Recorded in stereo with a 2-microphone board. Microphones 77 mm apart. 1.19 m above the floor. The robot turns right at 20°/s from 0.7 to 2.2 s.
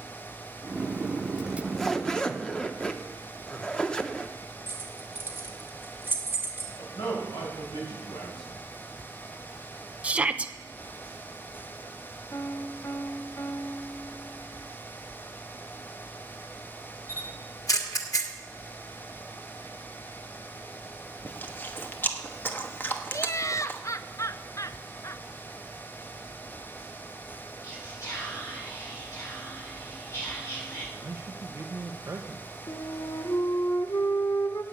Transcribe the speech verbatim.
No, I forbid you to answer. Shit!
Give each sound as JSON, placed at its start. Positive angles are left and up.
{"t": 1.5, "sound": "a zipper", "side_deg": -5, "distance_m": 0.8}
{"t": 4.7, "sound": "keys jangling", "side_deg": -30, "distance_m": 2.0}
{"t": 6.8, "sound": "a man speaking", "side_deg": 70, "distance_m": 6.5}
{"t": 10.0, "sound": "a shout", "side_deg": -15, "distance_m": 0.7}
{"t": 12.3, "sound": "a piano", "side_deg": 45, "distance_m": 1.4}
{"t": 17.1, "sound": "a camera shutter", "side_deg": 50, "distance_m": 1.6}
{"t": 21.2, "sound": "chewing", "side_deg": 30, "distance_m": 1.1}
{"t": 23.1, "sound": "laughter", "side_deg": 45, "distance_m": 0.5}
{"t": 27.6, "sound": "whispering", "side_deg": 45, "distance_m": 5.0}
{"t": 30.9, "sound": "a man speaking", "side_deg": -40, "distance_m": 1.0}
{"t": 32.7, "sound": "a flute", "side_deg": 55, "distance_m": 1.0}